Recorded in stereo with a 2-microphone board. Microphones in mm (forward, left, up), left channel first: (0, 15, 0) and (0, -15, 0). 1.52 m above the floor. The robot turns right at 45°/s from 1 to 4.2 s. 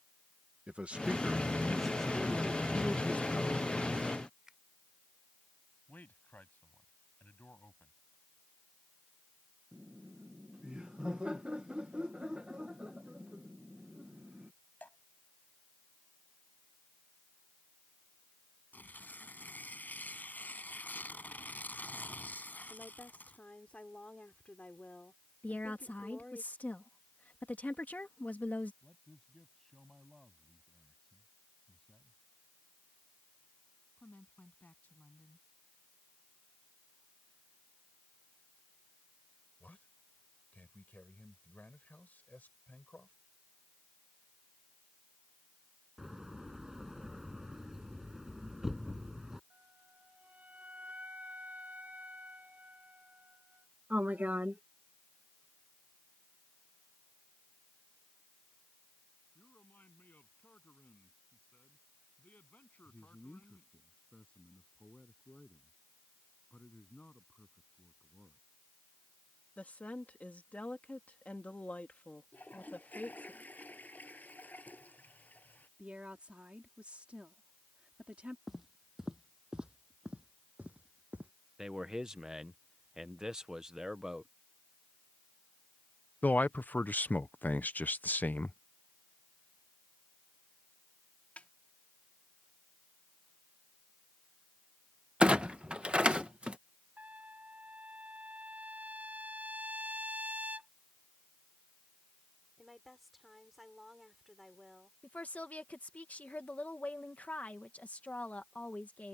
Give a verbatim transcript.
If a speaker uses wield his power. Wait, cried someone, and a door opened. In my best times I long after thy will. The air outside was still, but the temperature was below. Let this gift show my love, Leif Erikson, he said. Clement went back to London. What? Can't we carry him to Granite House? Asked Pencroft. Oh my god. You remind me of Tartarin, he said. The adventure Tartarin. It is an interesting specimen of poetic writing, but it is not a perfect work of art. The scent is delicate and delightful, with a faint... The air outside was still, but the temp... They were his men, and this was their boat. Though I prefer to smoke, thanks just the same. In my best times, I long after thy will. Before Sylvia could speak, she heard the little wailing cry which Estralla always gave.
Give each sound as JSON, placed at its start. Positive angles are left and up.
{"t": 0.7, "sound": "a man speaking", "azimuth_deg": -40}
{"t": 4.5, "sound": "a finger snap", "side_deg": -25}
{"t": 5.9, "sound": "a man speaking", "side_deg": 90}
{"t": 9.7, "sound": "laughter", "side_deg": -45}
{"t": 14.8, "sound": "dripping", "side_deg": 70}
{"t": 18.7, "sound": "tearing paper", "side_deg": 70}
{"t": 22.7, "sound": "a woman speaking", "side_deg": 60}
{"t": 25.4, "sound": "a woman speaking", "side_deg": 65}
{"t": 28.8, "sound": "a man speaking", "side_deg": 5}
{"t": 34.0, "sound": "a woman speaking", "side_deg": 80}
{"t": 39.6, "sound": "a man speaking", "side_deg": 65}
{"t": 46.0, "sound": "a door slam", "side_deg": -15}
{"t": 49.5, "sound": "a flute", "side_deg": -65}
{"t": 53.9, "sound": "a woman speaking", "side_deg": -65}
{"t": 59.4, "sound": "a man speaking", "side_deg": 85}
{"t": 62.9, "sound": "a man speaking", "side_deg": 45}
{"t": 69.6, "sound": "a woman speaking", "side_deg": 55}
{"t": 72.3, "sound": "a toilet flushing", "side_deg": 70}
{"t": 75.8, "sound": "a woman speaking", "side_deg": -50}
{"t": 78.5, "sound": "footsteps", "side_deg": -5}
{"t": 81.6, "sound": "a man speaking", "side_deg": -20}
{"t": 86.2, "sound": "a man speaking", "side_deg": 75}
{"t": 91.4, "sound": "a snare drum", "side_deg": 50}
{"t": 95.2, "sound": "a clunk", "side_deg": -35}
{"t": 97.0, "sound": "a trumpet", "side_deg": -65}
{"t": 102.6, "sound": "a woman speaking", "side_deg": -5}
{"t": 105.0, "sound": "a woman speaking", "side_deg": 55}